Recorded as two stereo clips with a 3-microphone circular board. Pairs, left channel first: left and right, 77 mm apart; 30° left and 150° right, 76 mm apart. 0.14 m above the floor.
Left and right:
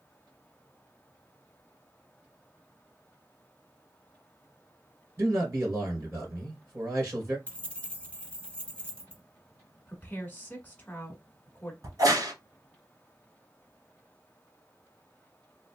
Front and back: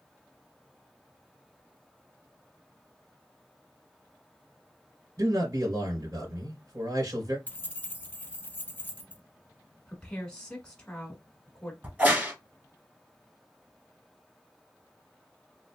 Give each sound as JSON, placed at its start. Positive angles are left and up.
{"t": 5.2, "sound": "a man speaking", "azimuth_deg": -130, "distance_m": 2.5}
{"t": 7.5, "sound": "keys jangling", "azimuth_deg": 40, "distance_m": 0.7}
{"t": 9.9, "sound": "a woman speaking", "azimuth_deg": 95, "distance_m": 1.1}
{"t": 11.8, "sound": "a crack", "azimuth_deg": -95, "distance_m": 1.5}